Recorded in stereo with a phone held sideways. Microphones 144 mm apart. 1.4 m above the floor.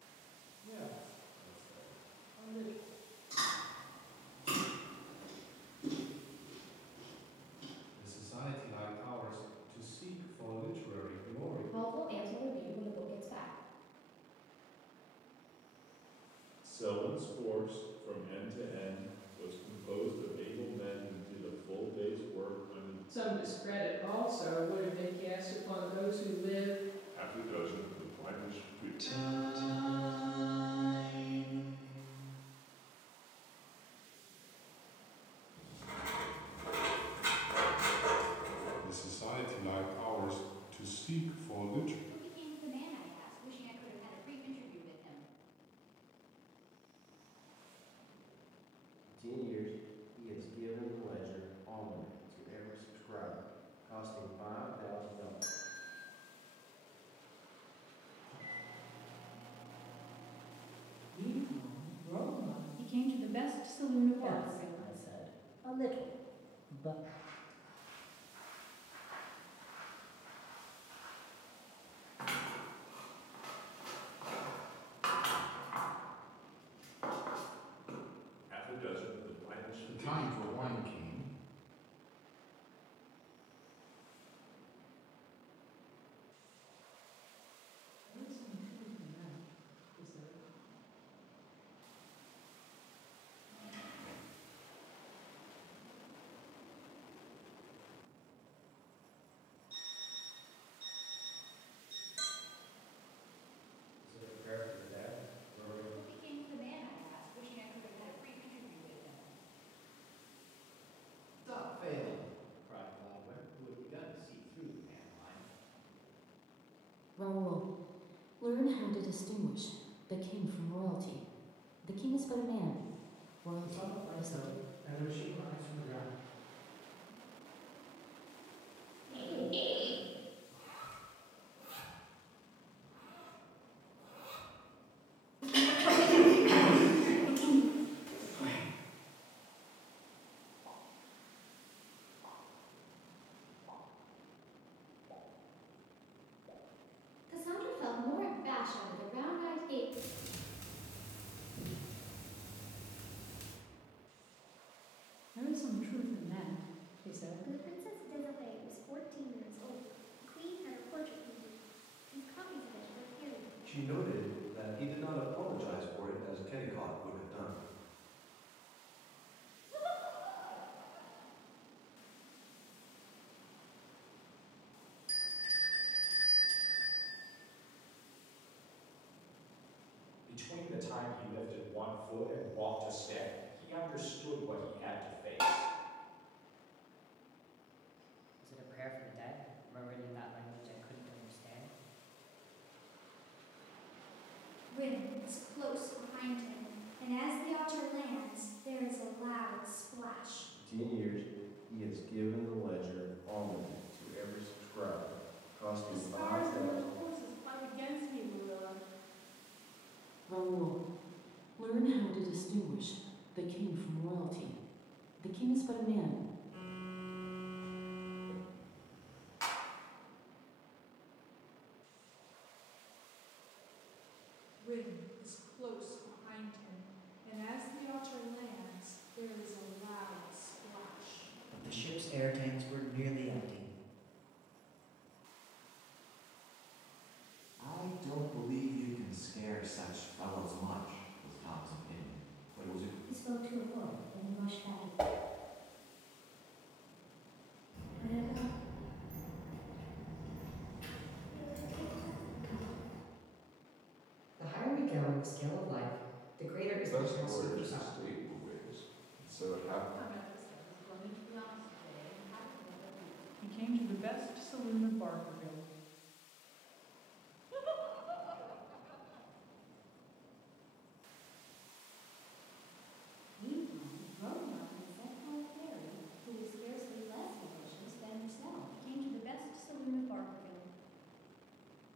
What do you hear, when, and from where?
0.6 s a man speaking: 25° right (ahead or behind), 1.1 m
3.3 s chewing: 40° right (ahead or behind), 1.8 m
8.0 s a man speaking: 50° right (ahead or behind), 1.1 m
11.7 s a woman speaking: 45° left (ahead or behind), 0.6 m
16.6 s a man speaking: 55° right (ahead or behind), 1.4 m
23.1 s a woman speaking: 20° left (ahead or behind), 1.5 m
27.1 s a man speaking: 40° right (ahead or behind), 0.8 m
29.0 s singing: 5° left (ahead or behind), 0.7 m
35.6 s writing: 20° right (ahead or behind), 0.7 m
38.8 s a man speaking: 55° left (ahead or behind), 0.6 m
42.1 s a woman speaking: 75° right (ahead or behind), 1.0 m
49.1 s a man speaking: 20° left (ahead or behind), 0.6 m
55.4 s a bell: 35° left (ahead or behind), 0.8 m
58.3 s a microwave: 55° right (ahead or behind), 0.8 m
61.1 s a woman speaking: 15° right (ahead or behind), 1.9 m
62.8 s a woman speaking: 60° right (ahead or behind), 0.5 m
64.2 s a man speaking: 35° left (ahead or behind), 0.6 m
67.0 s footsteps: 20° right (ahead or behind), 1.4 m; by 72.1 s 10° right (ahead or behind), 3.5 m
72.2 s scissors: 5° right (ahead or behind), 0.9 m
78.5 s a man speaking: 5° left (ahead or behind), 1.7 m
79.9 s a man speaking: 20° left (ahead or behind), 0.7 m
88.1 s a woman speaking: 30° right (ahead or behind), 1.7 m
93.5 s a drawer: 20° right (ahead or behind), 1.1 m
99.7 s an alarm clock: 15° left (ahead or behind), 1.6 m
102.2 s a clink: 20° right (ahead or behind), 0.6 m
104.0 s a man speaking: 85° right, 0.7 m
105.9 s a woman speaking: 70° right (ahead or behind), 0.9 m
111.5 s a man speaking: 15° right (ahead or behind), 1.1 m
117.2 s a woman speaking: 30° left (ahead or behind), 0.5 m
123.6 s a man speaking: 15° right (ahead or behind), 1.8 m
129.1 s a squeak: 35° right (ahead or behind), 0.7 m
130.5 s a zipper: 40° right (ahead or behind), 0.8 m
135.4 s throat clearing: 10° left (ahead or behind), 0.8 m
140.7 s a pop: 50° right (ahead or behind), 1.2 m
147.3 s a woman speaking: 80° right, 0.9 m
149.9 s a thud: 20° right (ahead or behind), 0.9 m
155.3 s a woman speaking: 10° right (ahead or behind), 0.7 m
157.4 s a woman speaking: 10° left (ahead or behind), 0.7 m
163.7 s a man speaking: 5° right (ahead or behind), 2.0 m
169.7 s laughter: 15° right (ahead or behind), 1.3 m
175.1 s a bell: 40° right (ahead or behind), 0.9 m
180.3 s a man speaking: 25° right (ahead or behind), 1.8 m
185.4 s tapping: 40° right (ahead or behind), 0.7 m
188.4 s a man speaking: centre (ahead or behind), 0.5 m
194.7 s a woman speaking: 30° right (ahead or behind), 0.8 m
200.6 s a man speaking: 5° left (ahead or behind), 1.4 m
205.9 s a woman speaking: 65° right (ahead or behind), 0.8 m
210.3 s a woman speaking: 10° left (ahead or behind), 0.8 m
216.5 s a phone buzzing: 50° right (ahead or behind), 1.8 m
219.4 s a clap: 20° left (ahead or behind), 0.5 m
224.6 s a woman speaking: 35° right (ahead or behind), 0.9 m
231.5 s a man speaking: 55° right (ahead or behind), 0.7 m
237.6 s a man speaking: 30° right (ahead or behind), 0.7 m
243.1 s a woman speaking: 85° right, 1.6 m
245.0 s a whoosh: 5° right (ahead or behind), 0.6 m
247.7 s a child speaking: 60° left (ahead or behind), 0.5 m
254.4 s a man speaking: 80° right, 1.5 m
256.8 s a man speaking: 40° right (ahead or behind), 1.0 m
259.9 s a woman speaking: 20° left (ahead or behind), 0.9 m
263.4 s a woman speaking: 5° right (ahead or behind), 0.6 m
267.5 s laughter: 5° right (ahead or behind), 0.5 m
273.4 s a woman speaking: 20° right (ahead or behind), 1.1 m
278.7 s a woman speaking: 60° left (ahead or behind), 0.5 m